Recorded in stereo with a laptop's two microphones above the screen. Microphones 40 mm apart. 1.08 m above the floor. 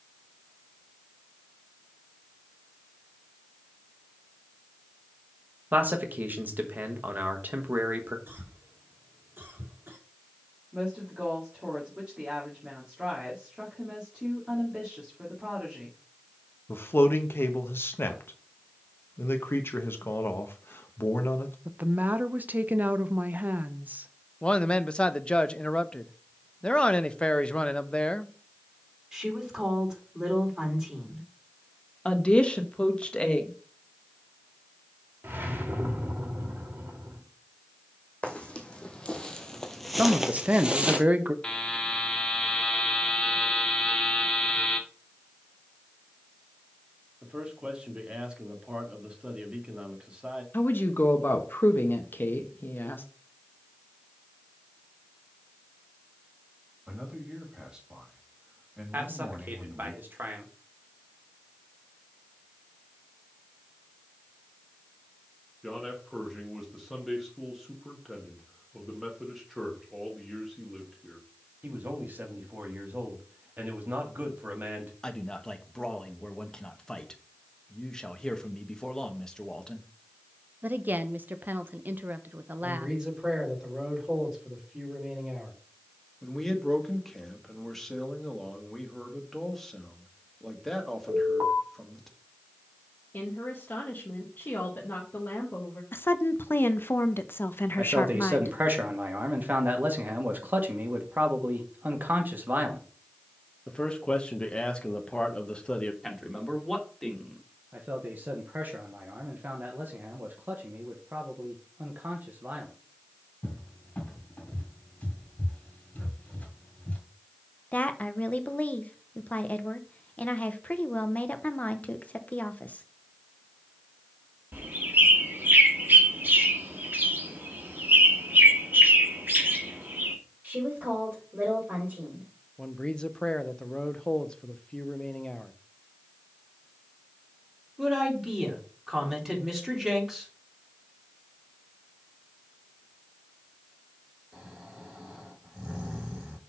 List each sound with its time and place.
5.7 s a man speaking: 45° right (ahead or behind), 1.1 m
8.3 s a cough: 65° right (ahead or behind), 3 m
10.7 s a woman speaking: 25° right (ahead or behind), 2 m
16.7 s a man speaking: 75° left (ahead or behind), 0.9 m
21.6 s a woman speaking: 45° right (ahead or behind), 0.6 m
24.4 s a man speaking: 25° left (ahead or behind), 0.7 m
29.1 s a woman speaking: 15° right (ahead or behind), 4 m
32.0 s a woman speaking: 30° left (ahead or behind), 0.9 m
35.2 s a whoosh: 60° right (ahead or behind), 1.5 m
38.2 s footsteps: 30° left (ahead or behind), 2 m; by 41.0 s 30° right (ahead or behind), 1.3 m
40.0 s a man speaking: 35° right (ahead or behind), 0.6 m
41.4 s a buzzer: 20° left (ahead or behind), 1.3 m
47.2 s a man speaking: 30° right (ahead or behind), 2.0 m
50.5 s a woman speaking: 60° left (ahead or behind), 1.0 m
56.9 s a man speaking: 15° right (ahead or behind), 2 m
58.9 s a man speaking: 55° right (ahead or behind), 1.5 m
65.6 s a man speaking: 5° right (ahead or behind), 1.2 m
71.6 s a man speaking: 50° right (ahead or behind), 1.6 m
75.0 s a man speaking: 15° left (ahead or behind), 1.2 m
80.6 s a woman speaking: 50° right (ahead or behind), 0.7 m
82.6 s a man speaking: 20° right (ahead or behind), 3.5 m
86.2 s a man speaking: 5° left (ahead or behind), 2 m
91.1 s an alarm: 70° right (ahead or behind), 2.5 m
93.1 s a woman speaking: 60° left (ahead or behind), 1.3 m
95.9 s a woman speaking: 65° left (ahead or behind), 0.7 m
97.8 s a man speaking: 50° right (ahead or behind), 1.7 m
103.7 s a man speaking: 25° left (ahead or behind), 1.0 m
106.0 s a man speaking: centre (ahead or behind), 2 m
107.7 s a man speaking: 50° right (ahead or behind), 1.1 m
113.4 s a cupboard door: 40° left (ahead or behind), 2 m
117.7 s a woman speaking: 40° left (ahead or behind), 0.8 m
124.5 s a bird: 55° right (ahead or behind), 2 m
130.4 s a woman speaking: 45° right (ahead or behind), 3.5 m
132.6 s a man speaking: 25° left (ahead or behind), 0.5 m
137.8 s a man speaking: 15° right (ahead or behind), 3.5 m
144.3 s snoring: 30° right (ahead or behind), 3.5 m